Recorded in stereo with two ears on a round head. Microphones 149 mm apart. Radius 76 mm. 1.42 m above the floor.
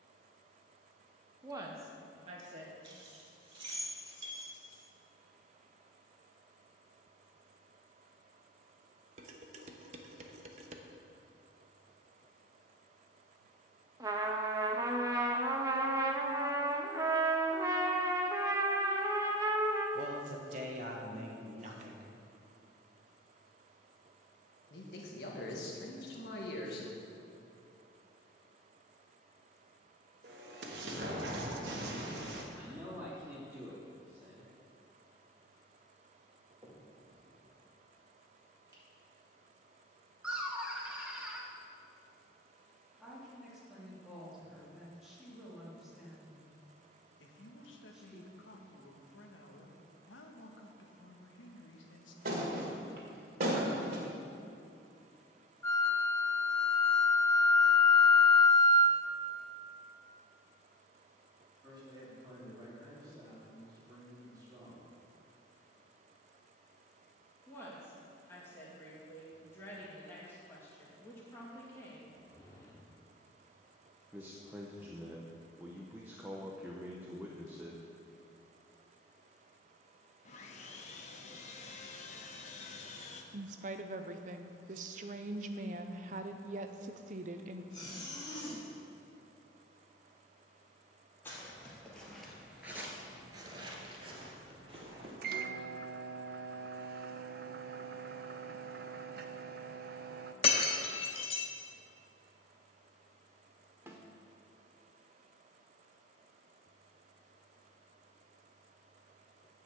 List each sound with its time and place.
1.4 s a woman speaking: 15° right (ahead or behind), 1.0 m; by 2.8 s 45° right (ahead or behind), 1.5 m
2.9 s keys jangling: 30° right (ahead or behind), 1.8 m
9.2 s dishes clattering: 40° right (ahead or behind), 0.9 m
14.0 s a trumpet: 20° right (ahead or behind), 0.8 m
19.9 s a man speaking: 45° right (ahead or behind), 1.3 m
24.7 s a man speaking: 60° left (ahead or behind), 2.0 m
30.2 s an explosion: 65° right (ahead or behind), 1.4 m
32.5 s a man speaking: 10° right (ahead or behind), 3 m
36.6 s a finger snap: 20° right (ahead or behind), 2 m
40.2 s laughter: 5° right (ahead or behind), 1.3 m
43.0 s a woman speaking: centre (ahead or behind), 3 m
47.2 s a man speaking: 80° left, 1.4 m
52.2 s a thud: 60° right (ahead or behind), 2 m
55.6 s a flute: 15° left (ahead or behind), 1.1 m
61.6 s a man speaking: 25° right (ahead or behind), 3.5 m
67.5 s a woman speaking: 15° left (ahead or behind), 2.5 m
72.1 s a whoosh: 20° left (ahead or behind), 1.1 m
74.1 s a man speaking: 10° right (ahead or behind), 0.8 m
80.2 s sawing: 40° left (ahead or behind), 0.8 m
83.3 s a woman speaking: 45° right (ahead or behind), 0.6 m
87.7 s a zipper: 25° left (ahead or behind), 2.5 m
91.2 s footsteps: 10° left (ahead or behind), 2.5 m; by 95.1 s 35° right (ahead or behind), 3 m
95.2 s a microwave: 65° right (ahead or behind), 0.6 m
100.4 s breaking glass: 35° left (ahead or behind), 1.0 m
103.9 s a snare drum: 15° right (ahead or behind), 1.4 m